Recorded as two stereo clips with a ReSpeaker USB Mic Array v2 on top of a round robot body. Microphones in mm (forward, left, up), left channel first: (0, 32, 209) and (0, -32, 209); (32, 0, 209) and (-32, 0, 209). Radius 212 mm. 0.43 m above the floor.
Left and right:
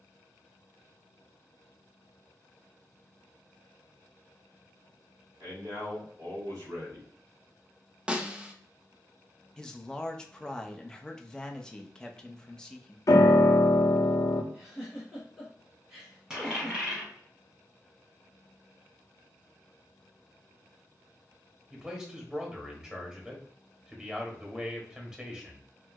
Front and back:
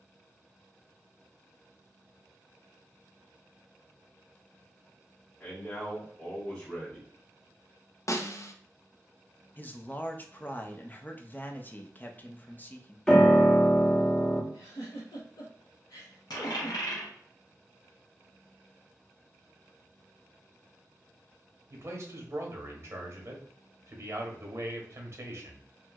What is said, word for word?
And now all was ready. His large pride and hurt vanity kept him from seeking. He placed his brother in charge of it, to be out of the way of temptation.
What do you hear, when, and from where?
5.4 s a man speaking: 65° right, 2.0 m
8.1 s a snare drum: 20° right, 0.7 m
9.6 s a man speaking: 20° left, 0.7 m
13.1 s a piano: 75° left, 0.9 m
14.5 s a giggle: 10° right, 1.0 m
16.3 s a dropped coin: 10° right, 0.8 m
21.7 s a man speaking: 170° right, 1.4 m